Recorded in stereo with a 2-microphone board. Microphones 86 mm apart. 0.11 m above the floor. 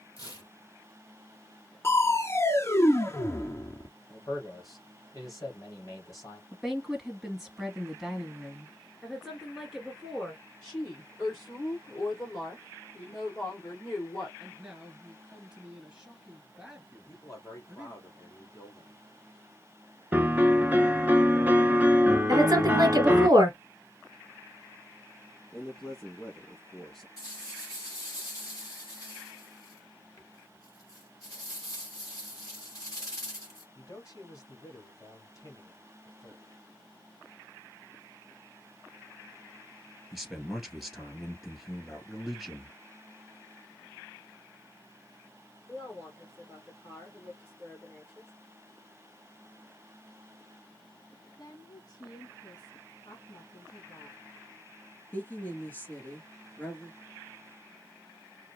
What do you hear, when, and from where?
0.2 s tearing paper: 40° left (ahead or behind), 2 m
1.8 s crushing: 30° left (ahead or behind), 0.8 m
4.1 s a man speaking: 35° left (ahead or behind), 3.5 m
6.5 s a woman speaking: 5° right (ahead or behind), 2 m
9.0 s a woman speaking: 5° right (ahead or behind), 1.7 m
10.6 s a woman speaking: 25° left (ahead or behind), 3 m
14.4 s a man speaking: 10° right (ahead or behind), 2 m
16.9 s a man speaking: 35° left (ahead or behind), 2.5 m
20.1 s a piano: 20° right (ahead or behind), 0.8 m
22.3 s a woman speaking: 35° right (ahead or behind), 1.8 m
25.5 s a man speaking: 10° left (ahead or behind), 2.5 m
27.2 s a rattle: 40° left (ahead or behind), 3.5 m
33.8 s a man speaking: 35° left (ahead or behind), 3 m
40.1 s a man speaking: centre (ahead or behind), 2 m
45.7 s a woman speaking: 25° left (ahead or behind), 2.5 m
51.4 s a woman speaking: 45° left (ahead or behind), 3 m
55.1 s a woman speaking: 20° left (ahead or behind), 1.5 m